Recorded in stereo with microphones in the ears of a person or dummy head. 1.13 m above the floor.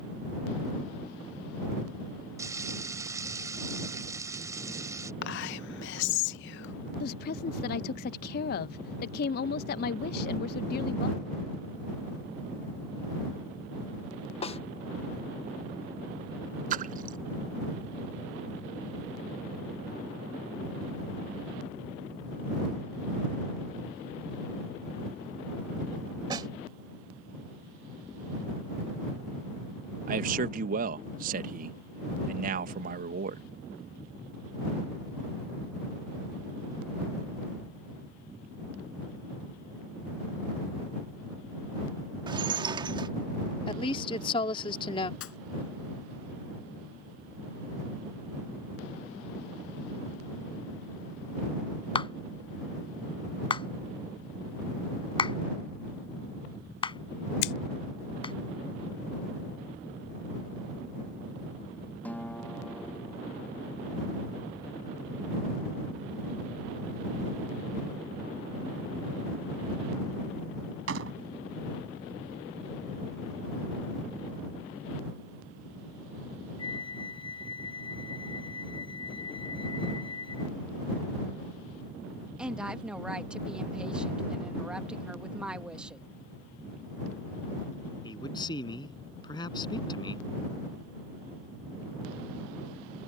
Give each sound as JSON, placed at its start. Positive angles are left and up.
{"t": 2.4, "sound": "frying", "side_deg": -20}
{"t": 5.2, "sound": "whispering", "side_deg": 65}
{"t": 7.0, "sound": "a woman speaking", "side_deg": 60}
{"t": 14.4, "sound": "a snare drum", "side_deg": 30}
{"t": 16.7, "sound": "a splash", "side_deg": -50}
{"t": 26.3, "sound": "a snare drum", "side_deg": -25}
{"t": 30.1, "sound": "a man speaking", "side_deg": -50}
{"t": 42.3, "sound": "dishes clattering", "side_deg": -25}
{"t": 43.7, "sound": "a woman speaking", "side_deg": 35}
{"t": 45.2, "sound": "a pop", "side_deg": 85}
{"t": 52.0, "sound": "a clap", "side_deg": 25}
{"t": 57.4, "sound": "scissors", "side_deg": 75}
{"t": 62.0, "sound": "a guitar", "side_deg": 5}
{"t": 70.9, "sound": "a door slam", "side_deg": -80}
{"t": 76.6, "sound": "a flute", "side_deg": 25}
{"t": 82.4, "sound": "a woman speaking", "side_deg": -10}
{"t": 88.0, "sound": "a man speaking", "side_deg": 25}